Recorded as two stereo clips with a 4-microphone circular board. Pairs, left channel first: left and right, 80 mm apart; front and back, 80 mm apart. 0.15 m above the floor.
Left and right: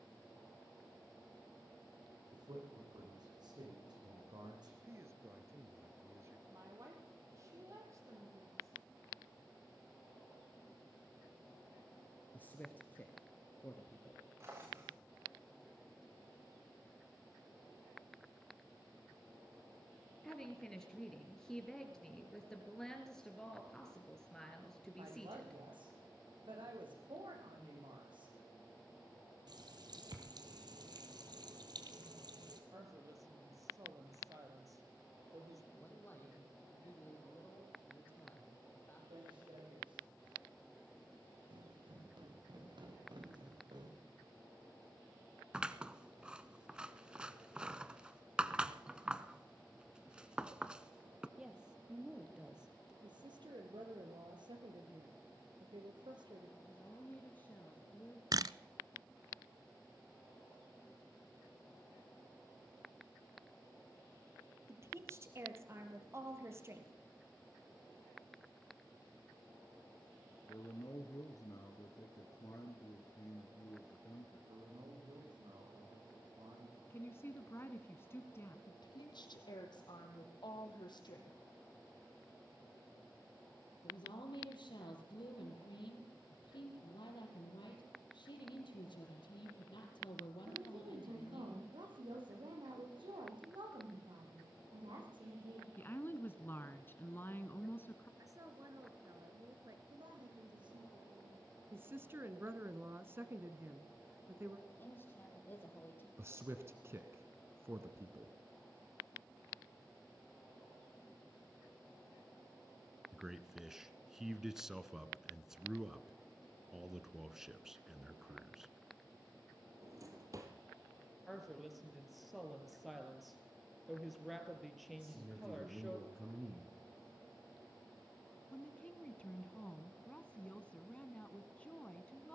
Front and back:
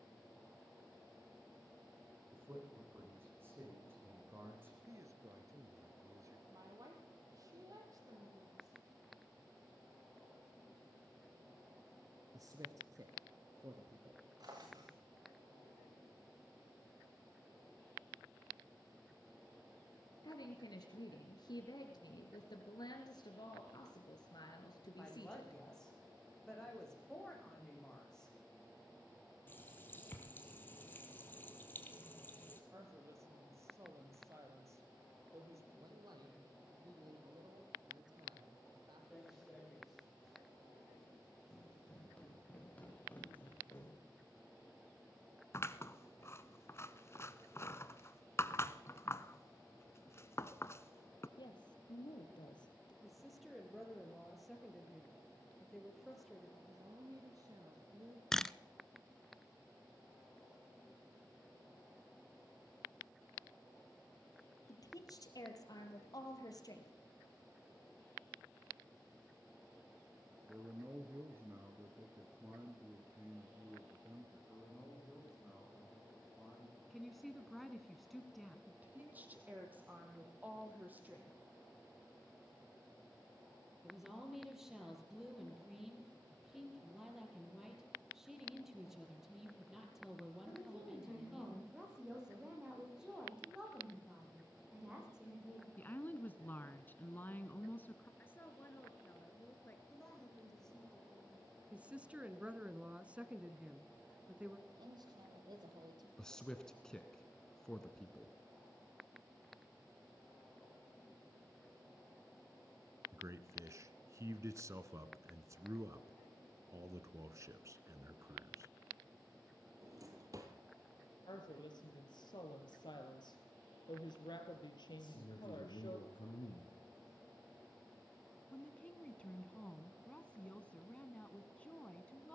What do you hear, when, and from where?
2.3 s a man speaking: 120° right, 8.5 m
4.9 s a man speaking: 140° right, 2.5 m
6.5 s a woman speaking: 140° right, 4.5 m
12.3 s a man speaking: 155° left, 2 m
14.4 s a drawer: 145° right, 6.5 m
20.2 s a woman speaking: 10° left, 3 m
25.0 s a woman speaking: 80° right, 9 m
29.5 s a running tap: 65° right, 3 m
32.7 s a woman speaking: 130° right, 4.5 m
35.7 s a man speaking: 155° left, 6 m
39.1 s footsteps: 95° right, 10 m; by 43.9 s 60° right, 6.5 m
45.5 s scissors: 20° right, 1.1 m
51.4 s a woman speaking: 10° right, 3.5 m
53.0 s a woman speaking: 90° right, 4 m
56.6 s a woman speaking: 155° left, 2 m
58.3 s a camera shutter: 80° right, 0.5 m
64.7 s a woman speaking: 35° right, 4 m
70.5 s a man speaking: 125° left, 2 m
74.4 s a man speaking: 100° right, 7 m
76.9 s a woman speaking: 90° left, 1.5 m
78.7 s a woman speaking: 110° left, 4 m
83.8 s a woman speaking: 95° left, 5 m
90.5 s a woman speaking: 100° right, 9.5 m
95.8 s a woman speaking: 50° left, 1.3 m
98.2 s a woman speaking: 60° right, 3 m
99.9 s a woman speaking: 85° right, 6.5 m
101.7 s a woman speaking: 120° right, 1.3 m
104.7 s a woman speaking: 155° left, 4.5 m
106.2 s a man speaking: 75° right, 1.3 m
113.1 s a man speaking: 170° right, 1.3 m
119.8 s a drawer: 135° right, 3 m
121.3 s a woman speaking: straight ahead, 3.5 m
125.0 s a man speaking: 15° right, 3 m
128.5 s a woman speaking: 45° left, 1.4 m